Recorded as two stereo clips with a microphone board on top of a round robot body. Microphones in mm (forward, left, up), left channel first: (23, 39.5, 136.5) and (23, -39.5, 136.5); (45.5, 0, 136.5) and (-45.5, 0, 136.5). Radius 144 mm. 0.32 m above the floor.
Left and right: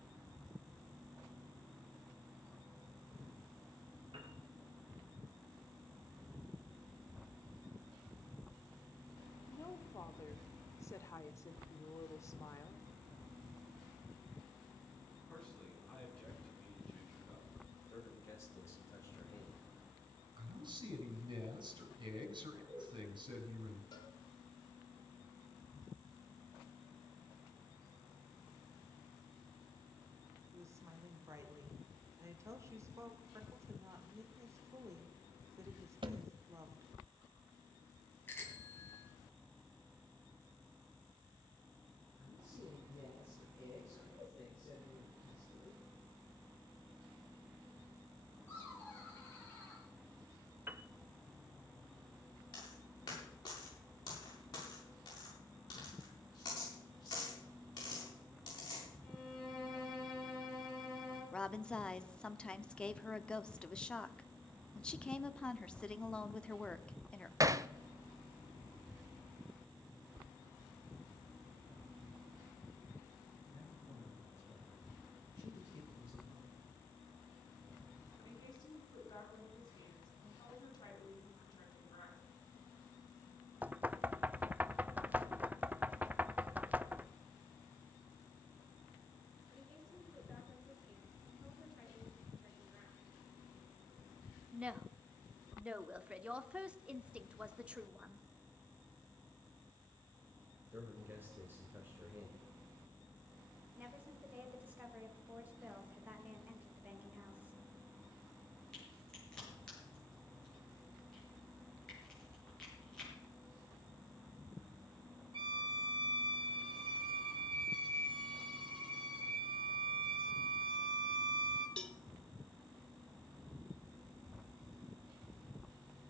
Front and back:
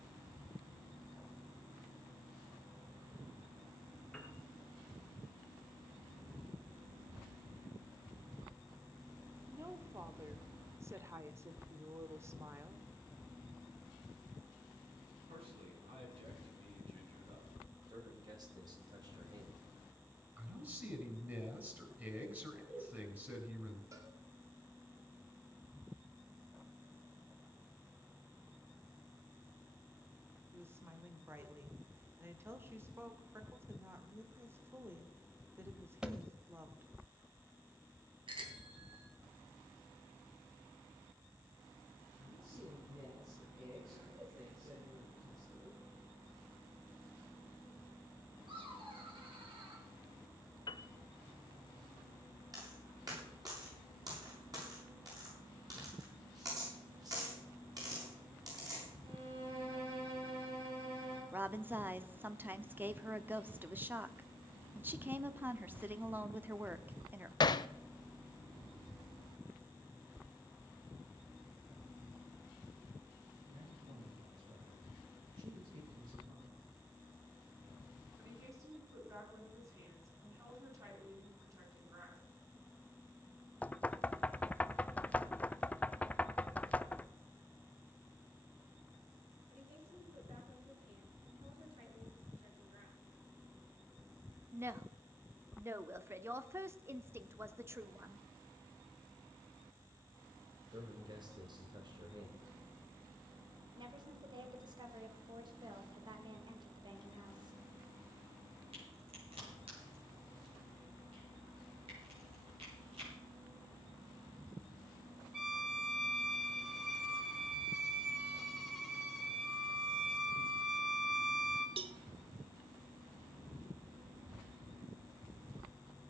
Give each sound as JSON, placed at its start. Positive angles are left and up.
{"t": 4.1, "sound": "a piano", "azimuth_deg": -80, "distance_m": 2.0}
{"t": 9.5, "sound": "a woman speaking", "azimuth_deg": 130, "distance_m": 1.2}
{"t": 15.3, "sound": "a man speaking", "azimuth_deg": 165, "distance_m": 5.0}
{"t": 17.9, "sound": "a man speaking", "azimuth_deg": 140, "distance_m": 3.5}
{"t": 20.4, "sound": "a man speaking", "azimuth_deg": -110, "distance_m": 3.5}
{"t": 23.9, "sound": "a cowbell", "azimuth_deg": 125, "distance_m": 1.6}
{"t": 30.5, "sound": "a woman speaking", "azimuth_deg": -125, "distance_m": 1.9}
{"t": 36.0, "sound": "a thud", "azimuth_deg": -100, "distance_m": 1.0}
{"t": 38.3, "sound": "a bicycle bell", "azimuth_deg": 155, "distance_m": 2.5}
{"t": 42.1, "sound": "a man speaking", "azimuth_deg": 145, "distance_m": 8.0}
{"t": 48.5, "sound": "laughter", "azimuth_deg": 150, "distance_m": 7.0}
{"t": 50.7, "sound": "a piano", "azimuth_deg": -30, "distance_m": 0.9}
{"t": 52.5, "sound": "a dropped coin", "azimuth_deg": 130, "distance_m": 7.5}
{"t": 59.0, "sound": "a violin", "azimuth_deg": 170, "distance_m": 6.5}
{"t": 61.3, "sound": "a woman speaking", "azimuth_deg": 150, "distance_m": 1.0}
{"t": 67.4, "sound": "hammering", "azimuth_deg": -40, "distance_m": 0.6}
{"t": 73.5, "sound": "a man speaking", "azimuth_deg": 145, "distance_m": 8.5}
{"t": 78.2, "sound": "a woman speaking", "azimuth_deg": 125, "distance_m": 5.5}
{"t": 83.6, "sound": "knocking", "azimuth_deg": -50, "distance_m": 0.7}
{"t": 89.5, "sound": "a woman speaking", "azimuth_deg": 170, "distance_m": 8.0}
{"t": 94.5, "sound": "a woman speaking", "azimuth_deg": -150, "distance_m": 1.1}
{"t": 100.7, "sound": "a man speaking", "azimuth_deg": -150, "distance_m": 2.5}
{"t": 103.8, "sound": "a woman speaking", "azimuth_deg": -155, "distance_m": 2.5}
{"t": 108.7, "sound": "a crack", "azimuth_deg": 170, "distance_m": 7.5}
{"t": 115.3, "sound": "a violin", "azimuth_deg": -95, "distance_m": 2.0}
{"t": 121.8, "sound": "a cowbell", "azimuth_deg": 170, "distance_m": 0.6}